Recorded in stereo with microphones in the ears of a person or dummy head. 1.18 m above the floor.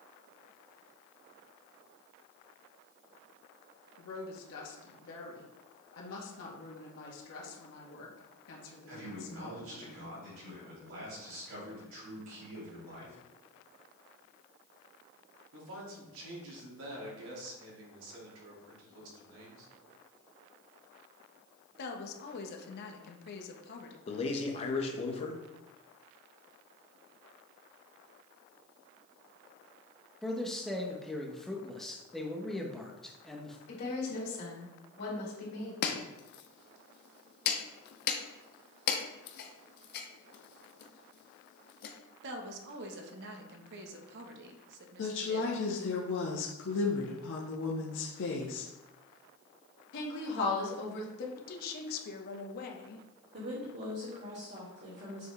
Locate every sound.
4.0 s a woman speaking: 75° left (ahead or behind), 2.0 m
8.9 s a man speaking: 65° right (ahead or behind), 3.5 m
15.5 s a man speaking: 75° right (ahead or behind), 2.5 m
21.8 s a woman speaking: 60° left (ahead or behind), 1.1 m
24.1 s a man speaking: 35° left (ahead or behind), 1.2 m
30.2 s a man speaking: centre (ahead or behind), 1.0 m
33.7 s a woman speaking: 55° left (ahead or behind), 3 m
35.8 s chopping: 55° left (ahead or behind), 0.9 m
42.2 s a woman speaking: 65° right (ahead or behind), 1.1 m
45.0 s a woman speaking: 60° left (ahead or behind), 0.9 m
49.9 s a woman speaking: 60° left (ahead or behind), 2 m
51.4 s a woman speaking: 50° left (ahead or behind), 1.3 m
53.3 s a woman speaking: 50° right (ahead or behind), 2 m